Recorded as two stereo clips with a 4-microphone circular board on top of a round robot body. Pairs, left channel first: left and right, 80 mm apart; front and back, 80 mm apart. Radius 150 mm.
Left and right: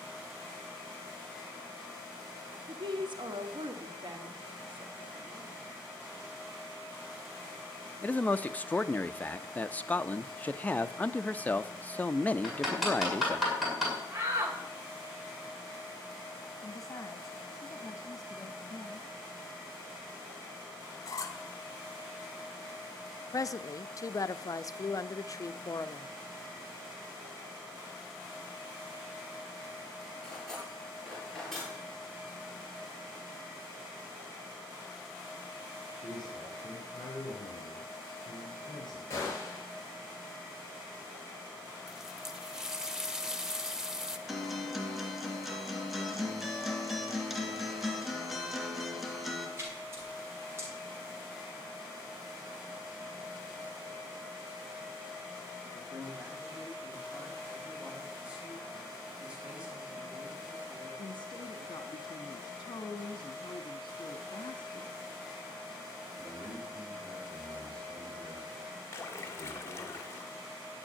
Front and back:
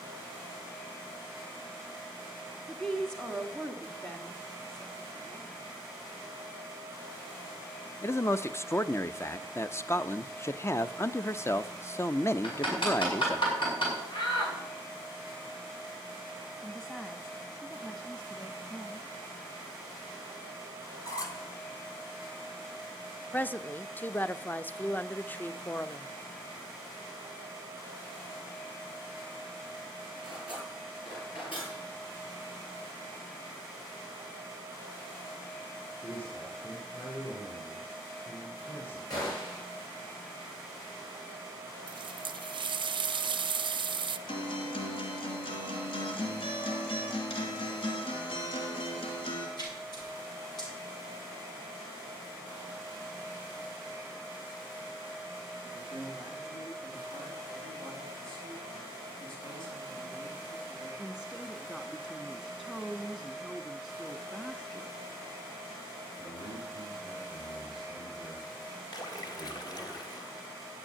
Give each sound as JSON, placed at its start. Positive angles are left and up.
{"t": 2.7, "sound": "a woman speaking", "azimuth_deg": -85, "distance_m": 1.8}
{"t": 8.0, "sound": "a man speaking", "azimuth_deg": 30, "distance_m": 0.8}
{"t": 12.4, "sound": "hammering", "azimuth_deg": 0, "distance_m": 8.0}
{"t": 14.1, "sound": "a shout", "azimuth_deg": -30, "distance_m": 3.0}
{"t": 16.6, "sound": "a woman speaking", "azimuth_deg": 75, "distance_m": 1.4}
{"t": 21.1, "sound": "a squeak", "azimuth_deg": 40, "distance_m": 1.3}
{"t": 23.3, "sound": "a woman speaking", "azimuth_deg": 60, "distance_m": 0.7}
{"t": 30.2, "sound": "cutlery clinking", "azimuth_deg": 5, "distance_m": 8.5}
{"t": 36.0, "sound": "a man speaking", "azimuth_deg": 55, "distance_m": 4.0}
{"t": 39.1, "sound": "a gunshot", "azimuth_deg": 35, "distance_m": 7.0}
{"t": 41.9, "sound": "a running tap", "azimuth_deg": -175, "distance_m": 0.5}
{"t": 44.3, "sound": "a guitar", "azimuth_deg": 0, "distance_m": 2.5}
{"t": 49.6, "sound": "a splash", "azimuth_deg": -35, "distance_m": 5.5}
{"t": 55.6, "sound": "a man speaking", "azimuth_deg": -15, "distance_m": 6.0}
{"t": 61.0, "sound": "a woman speaking", "azimuth_deg": 80, "distance_m": 1.2}
{"t": 66.2, "sound": "a man speaking", "azimuth_deg": 15, "distance_m": 8.5}
{"t": 68.9, "sound": "a splash", "azimuth_deg": 35, "distance_m": 1.7}